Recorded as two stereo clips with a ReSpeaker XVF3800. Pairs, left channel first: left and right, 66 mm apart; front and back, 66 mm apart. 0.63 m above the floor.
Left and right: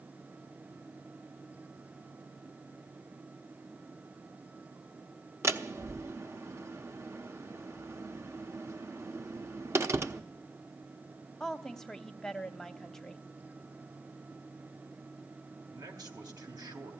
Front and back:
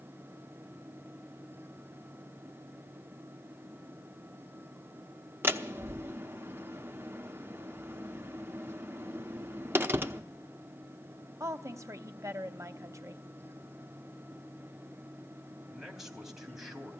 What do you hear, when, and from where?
5.4 s a door slam: 125° right, 0.9 m
11.4 s a woman speaking: 170° left, 1.0 m
15.7 s a man speaking: 95° right, 4 m